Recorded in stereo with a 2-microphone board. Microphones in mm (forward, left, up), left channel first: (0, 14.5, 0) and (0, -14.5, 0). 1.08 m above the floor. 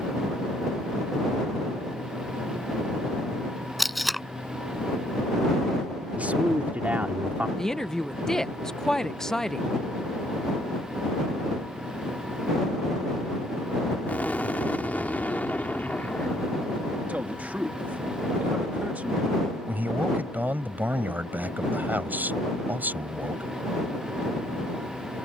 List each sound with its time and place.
3.8 s tape being pulled: centre (ahead or behind)
6.2 s a man speaking: 60° right (ahead or behind)
7.6 s a woman speaking: 20° left (ahead or behind)
14.1 s an explosion: 65° left (ahead or behind)
17.1 s a man speaking: 65° right (ahead or behind)
19.7 s a man speaking: 85° right